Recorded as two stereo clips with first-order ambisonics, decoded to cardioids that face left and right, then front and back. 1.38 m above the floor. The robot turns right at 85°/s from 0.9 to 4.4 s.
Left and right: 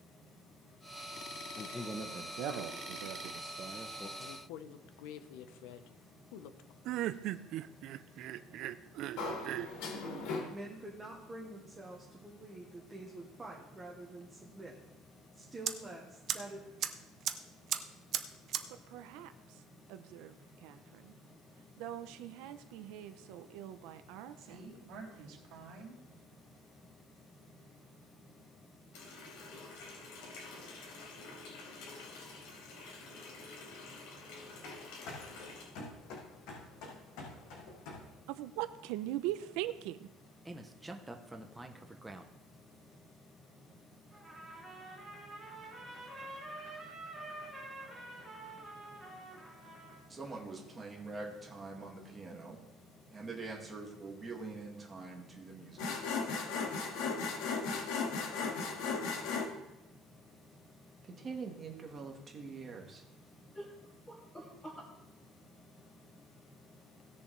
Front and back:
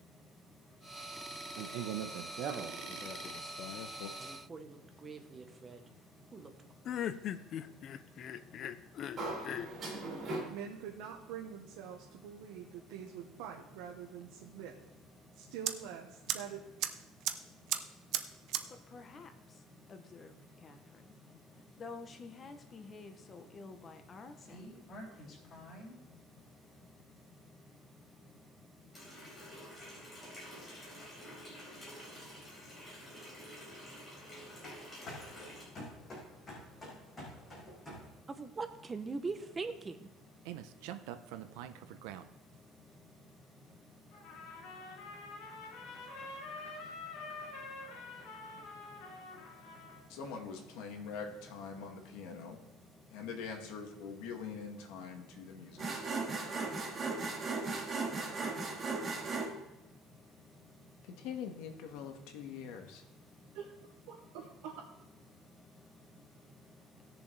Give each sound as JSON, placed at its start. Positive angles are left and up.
{"t": 1.6, "sound": "a man speaking", "azimuth_deg": 155, "distance_m": 0.9}
{"t": 4.2, "sound": "a woman speaking", "azimuth_deg": 85, "distance_m": 1.0}
{"t": 6.8, "sound": "laughter", "azimuth_deg": -50, "distance_m": 0.5}
{"t": 9.2, "sound": "a sliding door", "azimuth_deg": 115, "distance_m": 3.0}
{"t": 10.5, "sound": "a woman speaking", "azimuth_deg": -170, "distance_m": 1.2}
{"t": 15.7, "sound": "ticking", "azimuth_deg": -140, "distance_m": 0.7}
{"t": 18.7, "sound": "a woman speaking", "azimuth_deg": -65, "distance_m": 0.9}
{"t": 24.4, "sound": "a woman speaking", "azimuth_deg": -55, "distance_m": 3.5}
{"t": 28.9, "sound": "a running tap", "azimuth_deg": 75, "distance_m": 4.5}
{"t": 34.6, "sound": "running footsteps", "azimuth_deg": 55, "distance_m": 5.0}
{"t": 38.3, "sound": "a woman speaking", "azimuth_deg": -105, "distance_m": 0.6}
{"t": 40.5, "sound": "a man speaking", "azimuth_deg": -175, "distance_m": 0.7}
{"t": 44.1, "sound": "a trumpet", "azimuth_deg": -5, "distance_m": 3.0}
{"t": 50.1, "sound": "a man speaking", "azimuth_deg": -15, "distance_m": 2.0}
{"t": 55.8, "sound": "sawing", "azimuth_deg": 110, "distance_m": 1.9}
{"t": 61.0, "sound": "a woman speaking", "azimuth_deg": -20, "distance_m": 1.5}
{"t": 63.5, "sound": "laughter", "azimuth_deg": 165, "distance_m": 2.5}